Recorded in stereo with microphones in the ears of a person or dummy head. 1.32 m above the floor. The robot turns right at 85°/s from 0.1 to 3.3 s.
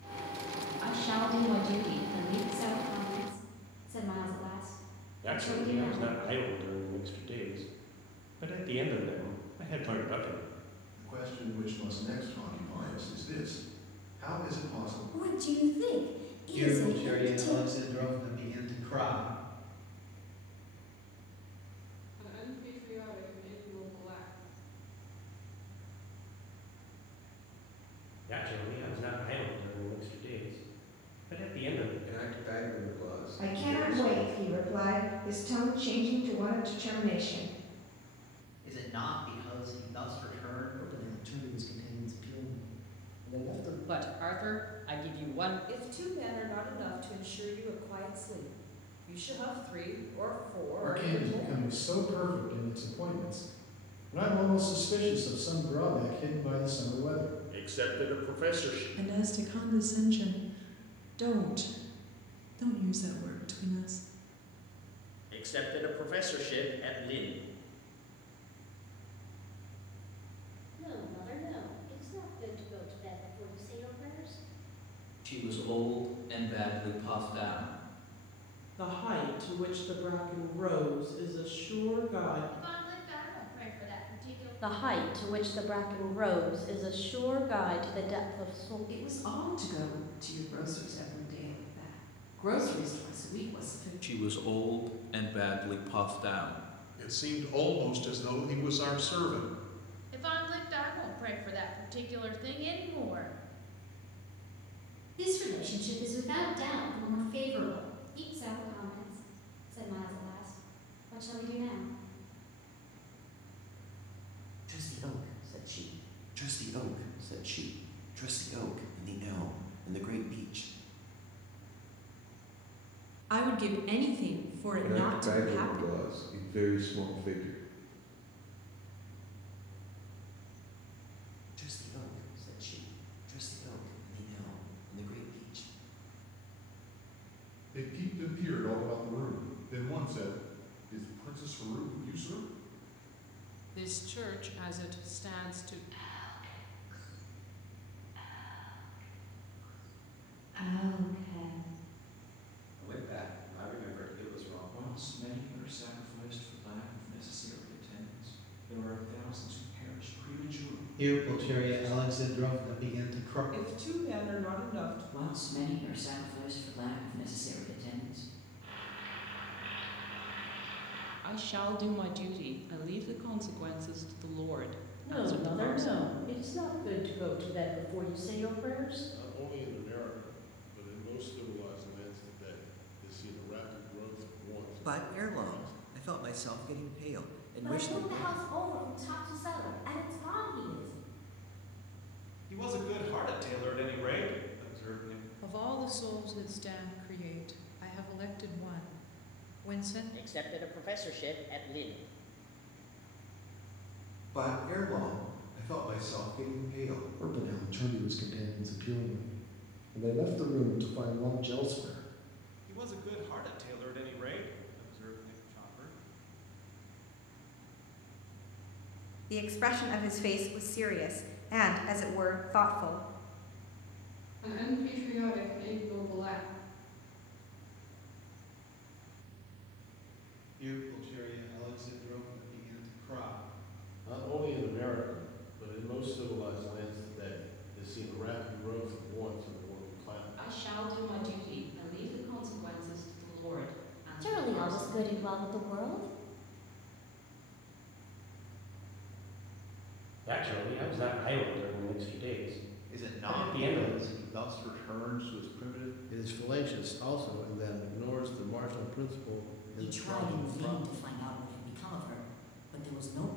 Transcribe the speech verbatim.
I shall do my duty and leave this out of confidence, said Miles at last. Actually, I was not idle during the extra days, but at the end of them, I had learned nothing. The question which must next occupy us is this. How is it possible? What do you think? Here, Cherry and Alexandrovna began to cry. An unpatriotic and ignoble act. Naturally, I was not idle during the extra days, but at the end of it, an act of anger it was. I cannot wait, he replied, his tone changing to one of determination. Is it not because he thus returned, or did they return to his companion's appeal? They left them. But, Arthur, I give you one. If two men are not enough to ensure you a quiet sleep, you should have three or four. Arcane is becoming so perfect in its appointments, and I'm almost suspicious of some drawback hidden by the summer weather. Except that a professorship. And as to condescension, don't. Don't use that word between us. Except that a professorship at Lynn. No, Mother, no. It's not good to go to bed before you say your prayers. She was old and badly puffed out. The height to which the bracken rose is a sure guide. The height to which the bracken rose is a sure guide to the depth of soul. It was odd to go to your grocer's every day like that. Groceries twice a week was sufficient. She was old and badly puffed out. It seemed almost as though he was our servant. If I'm licked, I won't pray for that particular thing anymore. This relationship is without doubt more favorable. Keeps out of confidence, said Miles at last. What shall we do now? Trust the oak, said she. Trust the oak, said she. Trust the oak and the elm and the great beech. I would give anything for it not to happen. Was a very small figure. Trust the oak, said she. Trust the oak and the elm and the great beech. They peeped and peered all about the room. Then one said, "Is Princess Farouk with you, sir?" This church, as it stands to... Okay. I went back. I remembered it was wrong. Once many are sacrificed for lack of necessary attendance. There are thousands who perish prematurely. Here, Pulcheria Alexandrovna began to cry. If two men are not enough to... Once many are sacrificed for lack of necessary attendance. I shall do my duty and leave the consequences to the Lord. No, Mother, no. It is not good to go to bed before you say your prayers. Not only in America, but in most civilized lands today, is seen a rapid growth of warmth. But ere long, I felt myself getting pale and but wished I looked the house over from top to cellar, and it's gone he is. He was a good-hearted tailor at any rate, observed him. Of all the souls that stand create, I have elected one. Winston accepted a professorship at Lynn. But ere long, I felt myself getting pale. Urbanel turned to his companions appealingly, and they left the room to find lunch elsewhere. He was a good-hearted tailor at any rate, observed Nick Chopper. The expression of his face was serious and, as it were, thoughtful. An unpatriotic and ignoble act. Here, Pulcheria Alexandrovna began to cry. Not only in America, but in most civilized lands today, is seen a rapid growth of warmth in the working climate. I shall do my duty and leave the consequences to the Lord. Surely all is good and well with the world. Naturally, I was not idle during the next few days. Is it not because he thus returns to his primitive? It is fallacious also, and then ignores the martial principle. He tried in vain to find out what had become of her, but there was no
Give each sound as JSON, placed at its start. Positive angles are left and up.
{"t": 0.8, "sound": "a woman speaking", "azimuth_deg": -90, "distance_m": 1.2}
{"t": 2.5, "sound": "a woman speaking", "azimuth_deg": 35, "distance_m": 0.9}
{"t": 5.2, "sound": "a man speaking", "side_deg": -30, "distance_m": 1.1}
{"t": 11.0, "sound": "a man speaking", "side_deg": -10, "distance_m": 2.5}
{"t": 15.1, "sound": "a woman speaking", "side_deg": 80, "distance_m": 1.3}
{"t": 16.5, "sound": "a man speaking", "side_deg": -35, "distance_m": 2.5}
{"t": 22.2, "sound": "a woman speaking", "side_deg": 25, "distance_m": 1.9}
{"t": 28.3, "sound": "a man speaking", "side_deg": 45, "distance_m": 0.9}
{"t": 32.0, "sound": "a man speaking", "side_deg": 60, "distance_m": 2.5}
{"t": 33.4, "sound": "a woman speaking", "side_deg": -20, "distance_m": 1.3}
{"t": 38.6, "sound": "a man speaking", "side_deg": 35, "distance_m": 1.6}
{"t": 40.8, "sound": "a man speaking", "side_deg": 80, "distance_m": 2.0}
{"t": 43.9, "sound": "a woman speaking", "side_deg": -50, "distance_m": 0.8}
{"t": 45.7, "sound": "a woman speaking", "side_deg": -45, "distance_m": 0.9}
{"t": 50.8, "sound": "a man speaking", "side_deg": 40, "distance_m": 1.6}
{"t": 57.5, "sound": "a man speaking", "side_deg": -55, "distance_m": 0.9}
{"t": 59.0, "sound": "a woman speaking", "side_deg": -60, "distance_m": 0.8}
{"t": 65.3, "sound": "a man speaking", "side_deg": 80, "distance_m": 1.1}
{"t": 70.8, "sound": "a woman speaking", "side_deg": -5, "distance_m": 3.0}
{"t": 75.2, "sound": "a man speaking", "side_deg": 60, "distance_m": 1.9}
{"t": 78.8, "sound": "a woman speaking", "side_deg": 50, "distance_m": 1.0}
{"t": 82.5, "sound": "a woman speaking", "side_deg": -75, "distance_m": 1.9}
{"t": 84.6, "sound": "a woman speaking", "side_deg": 0, "distance_m": 0.8}
{"t": 88.9, "sound": "a woman speaking", "side_deg": 65, "distance_m": 1.0}
{"t": 94.0, "sound": "a man speaking", "side_deg": 70, "distance_m": 0.7}
{"t": 97.0, "sound": "a man speaking", "side_deg": 65, "distance_m": 1.1}
{"t": 100.1, "sound": "a woman speaking", "side_deg": -65, "distance_m": 0.8}
{"t": 105.2, "sound": "a woman speaking", "side_deg": -70, "distance_m": 1.2}
{"t": 108.3, "sound": "a woman speaking", "side_deg": -25, "distance_m": 1.8}
{"t": 114.7, "sound": "a man speaking", "side_deg": -20, "distance_m": 0.9}
{"t": 116.4, "sound": "a man speaking", "side_deg": -45, "distance_m": 0.7}
{"t": 123.3, "sound": "a woman speaking", "side_deg": -65, "distance_m": 0.8}
{"t": 124.8, "sound": "a man speaking", "side_deg": -40, "distance_m": 0.6}
{"t": 131.6, "sound": "a man speaking", "side_deg": 25, "distance_m": 1.3}
{"t": 137.7, "sound": "a man speaking", "side_deg": -10, "distance_m": 1.8}
{"t": 143.8, "sound": "a woman speaking", "side_deg": 65, "distance_m": 0.7}
{"t": 145.9, "sound": "whispering", "side_deg": -50, "distance_m": 3.0}
{"t": 152.8, "sound": "a man speaking", "side_deg": -55, "distance_m": 2.5}
{"t": 154.7, "sound": "a man speaking", "side_deg": -5, "distance_m": 1.9}
{"t": 161.0, "sound": "a man speaking", "side_deg": -25, "distance_m": 1.7}
{"t": 163.5, "sound": "a woman speaking", "side_deg": -10, "distance_m": 1.5}
{"t": 165.1, "sound": "a man speaking", "side_deg": 50, "distance_m": 1.0}
{"t": 168.6, "sound": "boiling", "side_deg": -25, "distance_m": 1.1}
{"t": 171.2, "sound": "a woman speaking", "side_deg": -60, "distance_m": 0.6}
{"t": 175.1, "sound": "a woman speaking", "side_deg": 20, "distance_m": 1.6}
{"t": 179.1, "sound": "a man speaking", "side_deg": 50, "distance_m": 1.0}
{"t": 184.8, "sound": "a man speaking", "side_deg": -75, "distance_m": 0.6}
{"t": 187.6, "sound": "a woman speaking", "side_deg": 30, "distance_m": 1.6}
{"t": 192.5, "sound": "a man speaking", "side_deg": 55, "distance_m": 1.3}
{"t": 195.4, "sound": "a woman speaking", "side_deg": 55, "distance_m": 0.6}
{"t": 200.1, "sound": "a man speaking", "side_deg": 15, "distance_m": 0.6}
{"t": 204.3, "sound": "a man speaking", "side_deg": 25, "distance_m": 1.4}
{"t": 207.2, "sound": "a man speaking", "side_deg": -15, "distance_m": 1.2}
{"t": 212.7, "sound": "a man speaking", "side_deg": -65, "distance_m": 0.8}
{"t": 219.3, "sound": "a woman speaking", "side_deg": 50, "distance_m": 0.5}
{"t": 224.4, "sound": "a woman speaking", "side_deg": 75, "distance_m": 2.5}
{"t": 230.6, "sound": "a man speaking", "side_deg": -40, "distance_m": 2.5}
{"t": 234.1, "sound": "a man speaking", "side_deg": 25, "distance_m": 1.5}
{"t": 240.4, "sound": "a woman speaking", "side_deg": -55, "distance_m": 2.0}
{"t": 244.2, "sound": "a woman speaking", "side_deg": 20, "distance_m": 0.8}
{"t": 250.3, "sound": "a man speaking", "side_deg": -25, "distance_m": 1.0}
{"t": 252.9, "sound": "a man speaking", "side_deg": -15, "distance_m": 1.0}
{"t": 256.1, "sound": "a man speaking", "side_deg": 55, "distance_m": 0.6}
{"t": 259.8, "sound": "a man speaking", "side_deg": 70, "distance_m": 1.3}